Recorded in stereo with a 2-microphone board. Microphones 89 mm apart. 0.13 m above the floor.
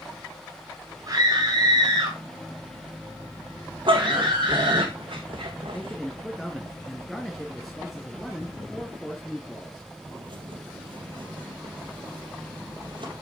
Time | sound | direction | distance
1.1 | a scream | 40° right (ahead or behind) | 6 m
3.9 | a dog barking | 80° right | 3.5 m
5.7 | a man speaking | centre (ahead or behind) | 1.3 m
10.1 | a bird | 65° right (ahead or behind) | 4 m